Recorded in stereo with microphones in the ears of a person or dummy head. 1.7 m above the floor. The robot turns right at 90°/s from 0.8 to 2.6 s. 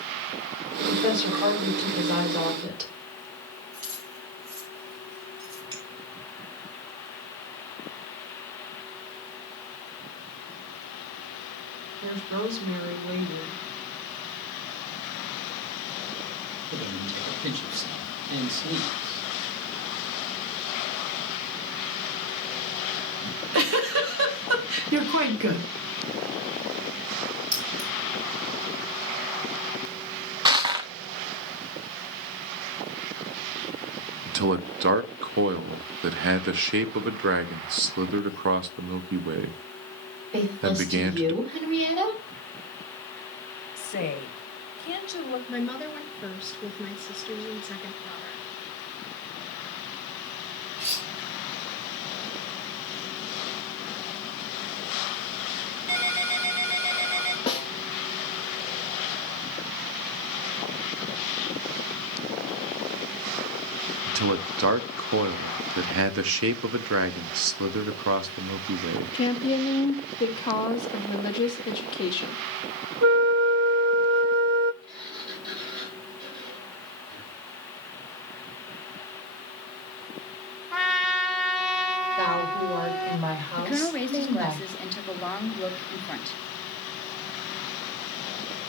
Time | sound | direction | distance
0.8 | a woman speaking | 145° left | 4.5 m
3.7 | keys jangling | 35° right (ahead or behind) | 2.5 m
5.7 | a clink | 30° right (ahead or behind) | 3 m
12.0 | a woman speaking | 75° right (ahead or behind) | 3.5 m
16.7 | a man speaking | 75° right (ahead or behind) | 3.5 m
23.2 | a giggle | 75° right (ahead or behind) | 1.9 m
27.5 | keys jangling | 55° right (ahead or behind) | 7 m
30.4 | crushing | 25° right (ahead or behind) | 0.8 m
34.3 | a man speaking | 60° right (ahead or behind) | 0.7 m
40.3 | a woman speaking | 35° right (ahead or behind) | 7 m
43.8 | a woman speaking | 50° left (ahead or behind) | 1.7 m
45.5 | a woman speaking | centre (ahead or behind) | 2.5 m
50.8 | cutlery clinking | 15° right (ahead or behind) | 6 m
55.9 | a ringtone | 15° right (ahead or behind) | 2 m
57.5 | a snare drum | 30° left (ahead or behind) | 1.0 m
64.1 | a man speaking | 75° right (ahead or behind) | 0.7 m
69.1 | a woman speaking | 30° left (ahead or behind) | 1.4 m
73.0 | a flute | 65° right (ahead or behind) | 0.6 m
74.8 | a sliding door | 25° right (ahead or behind) | 5 m
80.7 | a trumpet | centre (ahead or behind) | 1.6 m
82.2 | a woman speaking | 20° right (ahead or behind) | 4 m
83.6 | a woman speaking | 5° left (ahead or behind) | 1.1 m